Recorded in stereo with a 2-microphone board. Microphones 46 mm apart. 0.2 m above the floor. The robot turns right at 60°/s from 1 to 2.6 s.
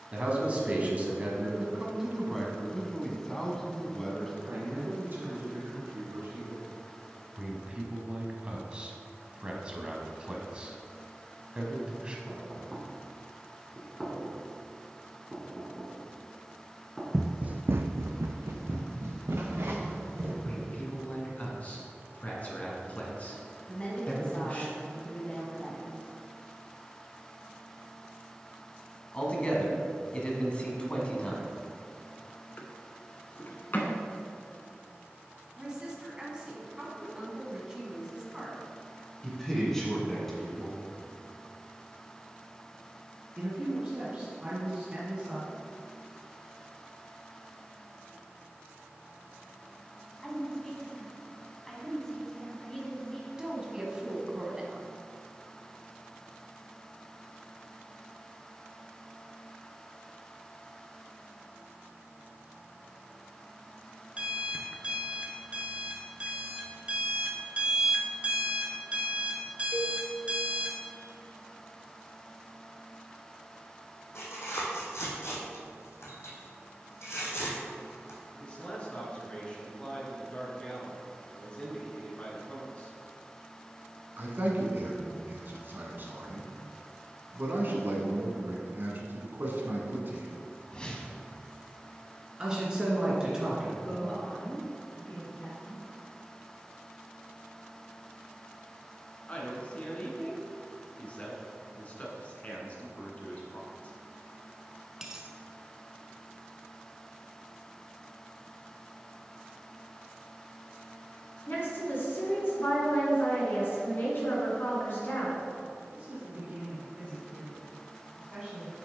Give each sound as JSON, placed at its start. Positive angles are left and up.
{"t": 0.1, "sound": "a man speaking", "side_deg": -30, "distance_m": 1.5}
{"t": 1.6, "sound": "a man speaking", "azimuth_deg": -40, "distance_m": 1.2}
{"t": 4.5, "sound": "a man speaking", "side_deg": -50, "distance_m": 2.5}
{"t": 7.4, "sound": "a man speaking", "side_deg": -25, "distance_m": 1.0}
{"t": 12.3, "sound": "knocking", "side_deg": 0, "distance_m": 1.5}
{"t": 17.1, "sound": "running footsteps", "side_deg": -5, "distance_m": 0.6}
{"t": 20.4, "sound": "a man speaking", "side_deg": 35, "distance_m": 2.0}
{"t": 23.7, "sound": "a woman speaking", "side_deg": 25, "distance_m": 1.3}
{"t": 29.1, "sound": "a man speaking", "side_deg": 25, "distance_m": 1.4}
{"t": 32.6, "sound": "a drawer", "side_deg": 50, "distance_m": 0.9}
{"t": 35.5, "sound": "a woman speaking", "side_deg": -15, "distance_m": 1.8}
{"t": 39.2, "sound": "a man speaking", "side_deg": 10, "distance_m": 2.5}
{"t": 43.4, "sound": "a man speaking", "side_deg": -25, "distance_m": 1.9}
{"t": 50.2, "sound": "a woman speaking", "side_deg": 10, "distance_m": 1.8}
{"t": 53.3, "sound": "a woman speaking", "side_deg": -15, "distance_m": 1.3}
{"t": 64.2, "sound": "an alarm clock", "side_deg": -25, "distance_m": 0.9}
{"t": 69.7, "sound": "a cowbell", "side_deg": 40, "distance_m": 0.6}
{"t": 74.2, "sound": "tearing paper", "side_deg": 75, "distance_m": 2.0}
{"t": 78.4, "sound": "a man speaking", "side_deg": 30, "distance_m": 2.5}
{"t": 84.2, "sound": "a man speaking", "side_deg": -50, "distance_m": 1.5}
{"t": 90.7, "sound": "a whoosh", "side_deg": 20, "distance_m": 0.9}
{"t": 92.4, "sound": "a man speaking", "side_deg": -15, "distance_m": 2.0}
{"t": 93.8, "sound": "a woman speaking", "side_deg": 35, "distance_m": 2.0}
{"t": 99.3, "sound": "a woman speaking", "side_deg": 30, "distance_m": 1.6}
{"t": 105.0, "sound": "a dropped coin", "side_deg": -10, "distance_m": 0.9}
{"t": 111.5, "sound": "a woman speaking", "side_deg": 50, "distance_m": 2.5}
{"t": 115.9, "sound": "a woman speaking", "side_deg": -30, "distance_m": 1.6}